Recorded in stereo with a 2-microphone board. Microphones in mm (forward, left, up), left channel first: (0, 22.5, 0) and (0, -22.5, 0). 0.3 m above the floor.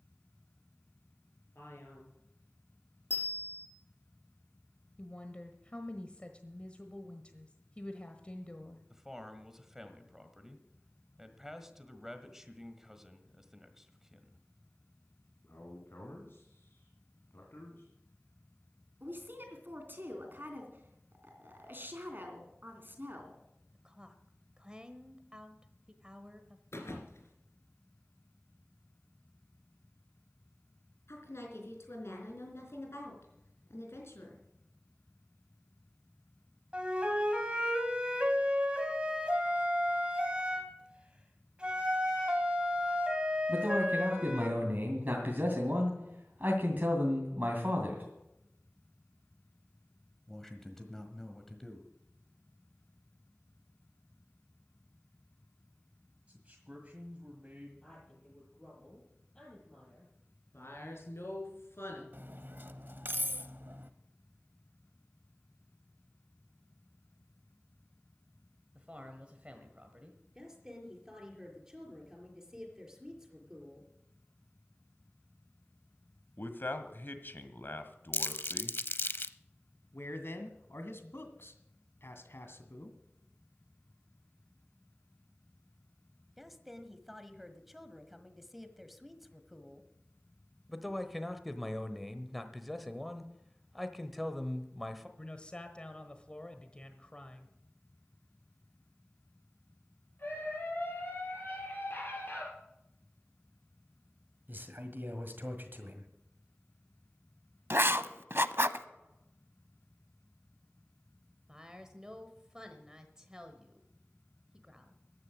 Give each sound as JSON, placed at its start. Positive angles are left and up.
{"t": 1.6, "sound": "a man speaking", "side_deg": 65, "distance_m": 4.0}
{"t": 3.1, "sound": "a bicycle bell", "side_deg": 50, "distance_m": 6.5}
{"t": 5.0, "sound": "a woman speaking", "side_deg": 25, "distance_m": 1.2}
{"t": 8.9, "sound": "a man speaking", "side_deg": -5, "distance_m": 1.5}
{"t": 15.4, "sound": "a man speaking", "side_deg": 60, "distance_m": 2.5}
{"t": 19.0, "sound": "a woman speaking", "side_deg": -45, "distance_m": 3.0}
{"t": 23.7, "sound": "a woman speaking", "side_deg": -20, "distance_m": 1.3}
{"t": 26.7, "sound": "a thud", "side_deg": 80, "distance_m": 2.0}
{"t": 31.1, "sound": "a woman speaking", "side_deg": 70, "distance_m": 4.0}
{"t": 36.7, "sound": "a flute", "side_deg": -25, "distance_m": 2.0}
{"t": 43.5, "sound": "a man speaking", "side_deg": -45, "distance_m": 2.5}
{"t": 50.3, "sound": "a man speaking", "side_deg": 10, "distance_m": 1.4}
{"t": 56.3, "sound": "a man speaking", "side_deg": -30, "distance_m": 1.8}
{"t": 57.8, "sound": "a woman speaking", "side_deg": 15, "distance_m": 8.5}
{"t": 60.5, "sound": "a woman speaking", "side_deg": 65, "distance_m": 5.0}
{"t": 62.1, "sound": "cutlery clinking", "side_deg": -50, "distance_m": 0.8}
{"t": 68.8, "sound": "a man speaking", "side_deg": -30, "distance_m": 1.5}
{"t": 70.3, "sound": "a woman speaking", "side_deg": -5, "distance_m": 4.5}
{"t": 76.4, "sound": "a man speaking", "side_deg": 50, "distance_m": 1.4}
{"t": 78.1, "sound": "crumpling", "side_deg": 55, "distance_m": 0.5}
{"t": 79.9, "sound": "a man speaking", "side_deg": 60, "distance_m": 2.0}
{"t": 86.4, "sound": "a woman speaking", "side_deg": 0, "distance_m": 1.4}
{"t": 90.7, "sound": "a man speaking", "side_deg": 0, "distance_m": 1.1}
{"t": 95.2, "sound": "a man speaking", "side_deg": 25, "distance_m": 1.3}
{"t": 100.2, "sound": "a scream", "side_deg": 50, "distance_m": 6.5}
{"t": 104.5, "sound": "a man speaking", "side_deg": -50, "distance_m": 1.8}
{"t": 107.7, "sound": "writing", "side_deg": -60, "distance_m": 0.5}
{"t": 111.5, "sound": "a woman speaking", "side_deg": -15, "distance_m": 1.1}